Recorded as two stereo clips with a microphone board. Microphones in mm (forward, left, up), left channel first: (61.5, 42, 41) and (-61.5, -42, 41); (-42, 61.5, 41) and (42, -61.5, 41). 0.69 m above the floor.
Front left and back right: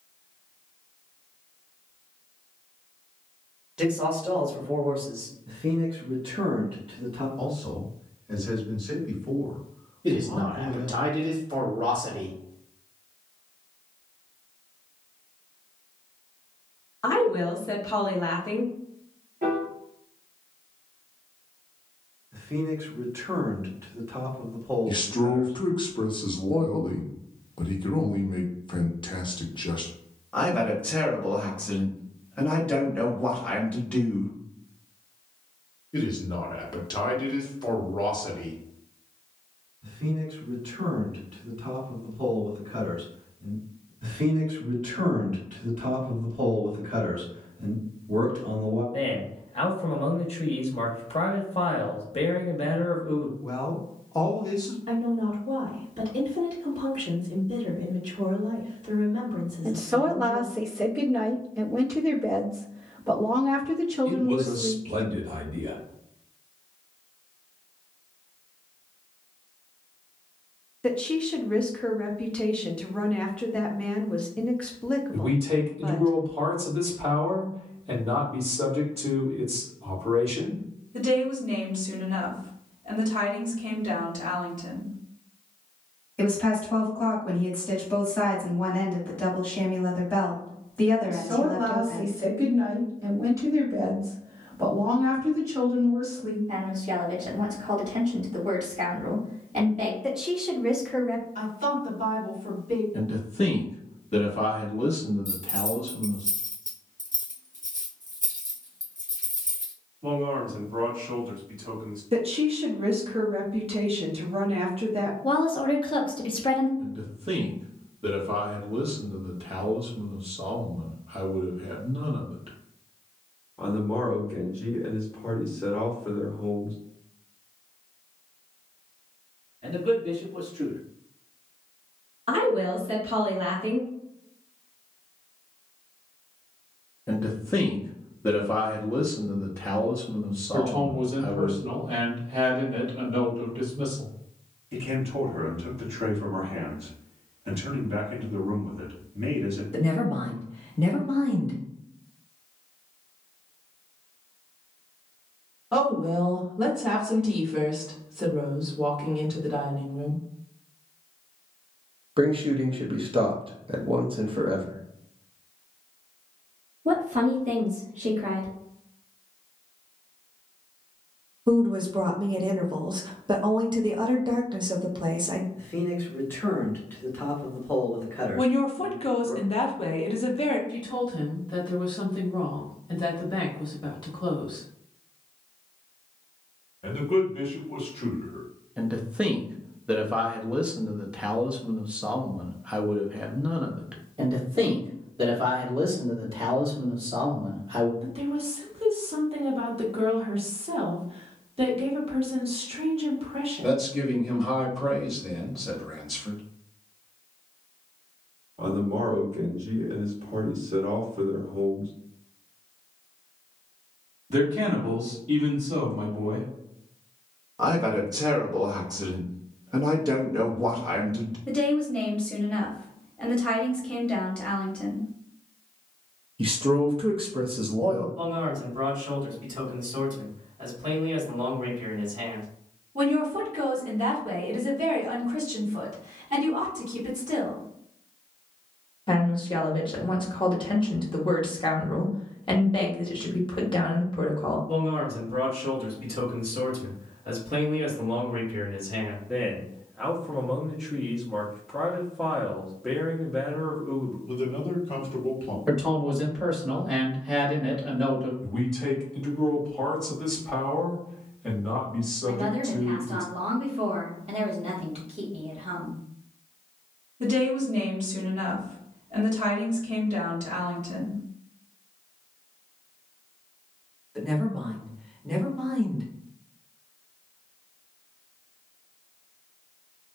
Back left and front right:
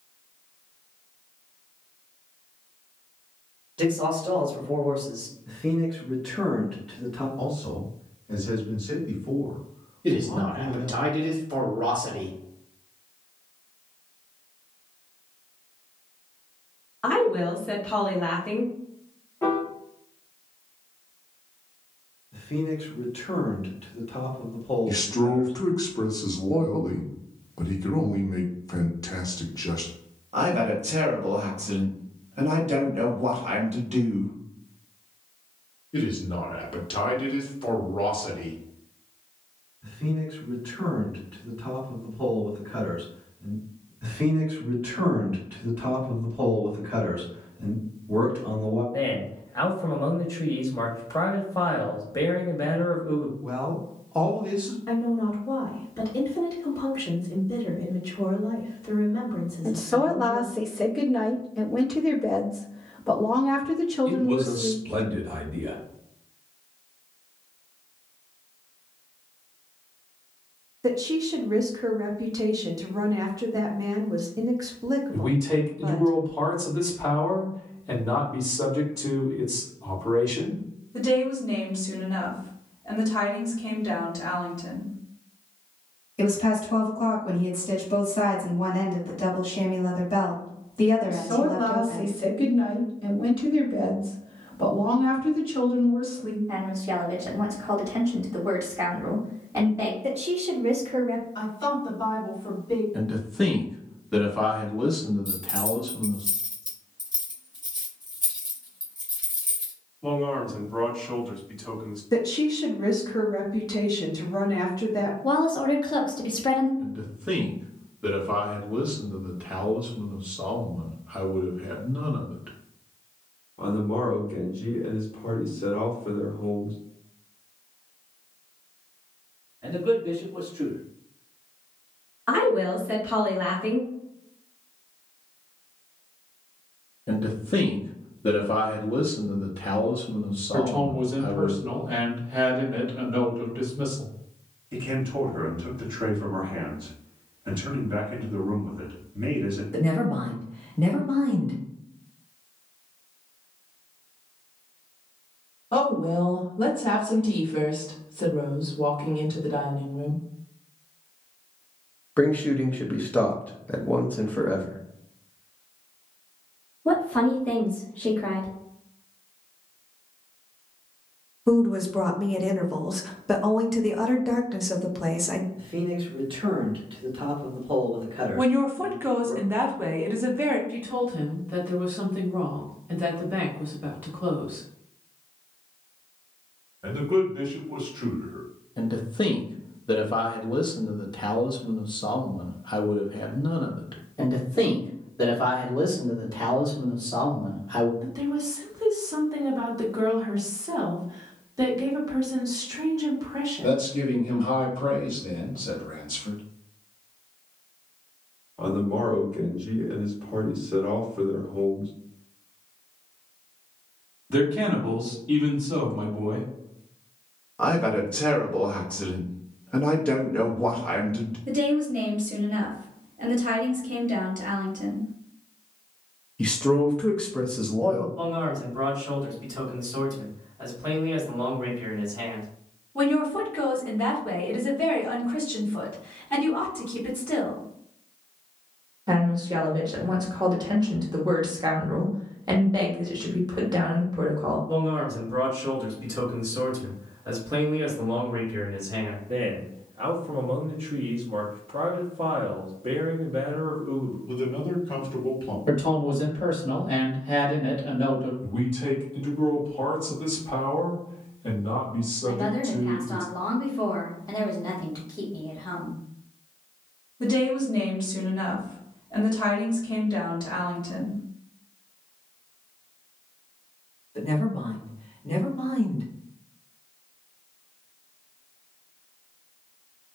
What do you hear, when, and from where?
3.8 s a man speaking: 65° right, 1.1 m; by 5.3 s 115° right, 1.4 m
5.5 s a man speaking: 150° right, 0.8 m
7.4 s a man speaking: 125° left, 1.2 m
10.0 s a man speaking: 100° right, 1.3 m
17.0 s a woman speaking: 55° left, 0.6 m
19.4 s a piano: 165° right, 0.9 m
22.3 s a man speaking: 145° left, 0.8 m
24.9 s a man speaking: 70° left, 0.6 m
30.3 s a man speaking: 45° right, 0.9 m
35.9 s a man speaking: 85° left, 0.8 m
39.8 s a man speaking: 155° right, 1.8 m
44.0 s a man speaking: 130° right, 1.7 m
48.9 s a man speaking: 65° left, 0.8 m
53.4 s a man speaking: 15° left, 0.6 m
54.9 s a woman speaking: 175° right, 1.9 m
59.6 s a woman speaking: 145° right, 0.9 m
64.0 s a man speaking: 130° right, 1.7 m
70.8 s a woman speaking: 35° right, 0.5 m
75.1 s a man speaking: 175° right, 1.5 m
80.9 s a woman speaking: 170° right, 1.5 m
86.2 s a woman speaking: 105° left, 1.3 m
91.0 s a woman speaking: 160° left, 1.3 m
96.5 s a woman speaking: 120° right, 1.8 m
100.0 s a woman speaking: 60° right, 0.7 m
101.3 s a woman speaking: 175° right, 1.7 m
102.9 s a man speaking: 35° left, 1.0 m
105.2 s keys jangling: 115° right, 0.9 m
110.0 s a man speaking: 145° right, 1.6 m
112.1 s a woman speaking: straight behind, 0.7 m
115.2 s a woman speaking: 75° left, 0.6 m
116.8 s a man speaking: 130° right, 1.0 m
123.6 s a man speaking: 105° left, 0.9 m
129.6 s a man speaking: 115° right, 1.8 m
132.3 s a woman speaking: 125° right, 1.0 m
137.1 s a man speaking: 105° left, 0.6 m
140.5 s a man speaking: 120° right, 1.7 m
144.7 s a man speaking: 110° right, 1.4 m
149.7 s a woman speaking: 55° left, 0.9 m
155.7 s a woman speaking: 135° left, 1.0 m
162.2 s a man speaking: 165° right, 0.6 m
166.8 s a woman speaking: 155° right, 1.0 m
171.5 s a woman speaking: 145° right, 0.5 m
175.6 s a man speaking: 30° right, 0.9 m
178.4 s a woman speaking: 15° left, 0.6 m
180.7 s a woman speaking: 10° left, 1.0 m
186.8 s a man speaking: straight ahead, 1.0 m
188.8 s a man speaking: 140° left, 0.5 m
194.2 s a man speaking: 175° left, 1.4 m
198.0 s a woman speaking: 115° right, 0.9 m
203.6 s a man speaking: 125° left, 0.9 m
208.6 s a man speaking: 135° right, 1.5 m
214.3 s a man speaking: 130° right, 1.4 m
217.6 s a man speaking: 165° right, 0.8 m
221.5 s a woman speaking: 45° right, 0.9 m
226.4 s a man speaking: 155° right, 0.6 m
228.2 s a man speaking: 120° right, 1.4 m
232.9 s a woman speaking: 160° right, 1.5 m
239.1 s a woman speaking: 5° right, 0.8 m
244.7 s a man speaking: 115° right, 1.8 m
249.3 s a man speaking: 60° right, 0.6 m
254.3 s a man speaking: 75° left, 1.0 m
255.7 s a man speaking: 130° left, 1.1 m
258.4 s a man speaking: 120° left, 1.2 m
262.2 s a woman speaking: 175° right, 1.1 m
267.2 s a woman speaking: 175° right, 1.4 m
274.1 s a woman speaking: 125° left, 0.9 m